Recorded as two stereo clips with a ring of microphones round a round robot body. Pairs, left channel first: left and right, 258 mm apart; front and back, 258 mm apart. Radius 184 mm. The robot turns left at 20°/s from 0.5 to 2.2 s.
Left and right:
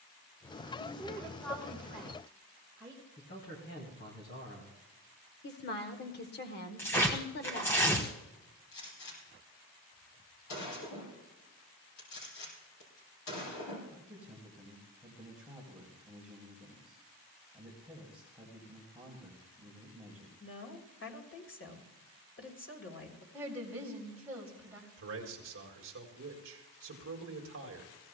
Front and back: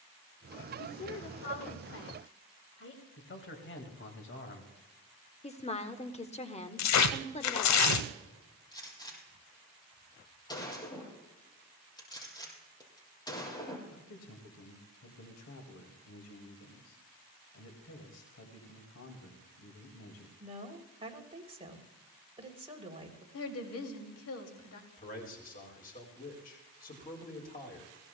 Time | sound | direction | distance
0.8 | a woman speaking | 15° left | 1.6 m
3.2 | a man speaking | 35° left | 2.5 m
5.4 | a woman speaking | 55° left | 1.2 m
6.8 | tearing paper | 5° left | 0.7 m
8.7 | a gunshot | 75° left | 4.5 m
13.9 | a man speaking | 5° right | 2 m
20.4 | a woman speaking | 115° left | 3 m
23.3 | a woman speaking | 10° right | 2.5 m
25.0 | a man speaking | 60° right | 2.0 m